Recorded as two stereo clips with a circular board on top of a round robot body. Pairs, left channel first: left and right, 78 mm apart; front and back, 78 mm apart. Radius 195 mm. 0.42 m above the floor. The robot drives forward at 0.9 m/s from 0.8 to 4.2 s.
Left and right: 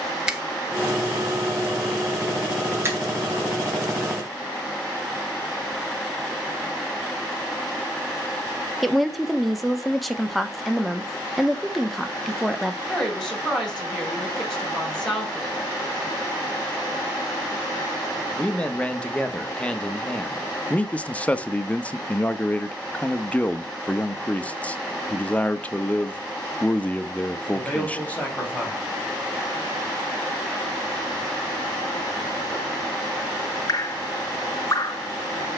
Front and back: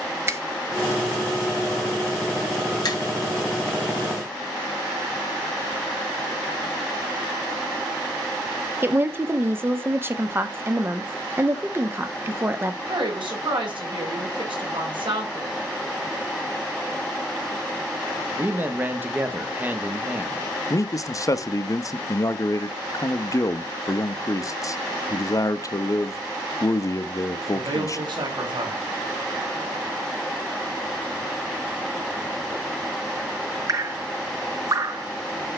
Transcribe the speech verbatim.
It went through the measles and the chicken pox and the mumps and the whooping cough before it left. Harry was surprised to hear you were fixed to Bob Southwood. We men ran together, hand in hand. To meet this necessity, Vincent inaugurated a kind of guild for young priests who desired to live worthy of their vocation. Sacrifice.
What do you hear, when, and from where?
0.3 s a finger snap: 160° right, 1.3 m
2.8 s a finger snap: 35° right, 2.5 m
8.8 s a woman speaking: straight behind, 1.4 m
12.9 s a woman speaking: 175° left, 4 m
18.4 s a man speaking: 150° left, 1.4 m
20.7 s a man speaking: 25° left, 0.9 m
27.5 s a man speaking: 160° left, 3 m
33.7 s dripping: 135° left, 0.9 m